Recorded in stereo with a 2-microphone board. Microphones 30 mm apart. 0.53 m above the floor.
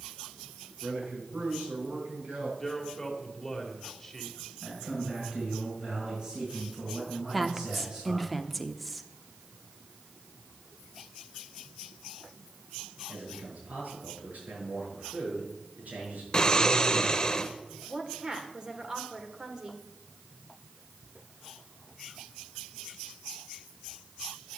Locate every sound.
0.8 s a man speaking: 70° right (ahead or behind), 7 m
2.6 s a man speaking: 5° left (ahead or behind), 2.5 m
4.6 s a man speaking: 25° right (ahead or behind), 5 m
7.3 s a woman speaking: centre (ahead or behind), 0.9 m
13.1 s a man speaking: 80° right, 7.5 m
16.3 s snoring: 25° left (ahead or behind), 0.6 m
17.9 s a woman speaking: 25° right (ahead or behind), 2.0 m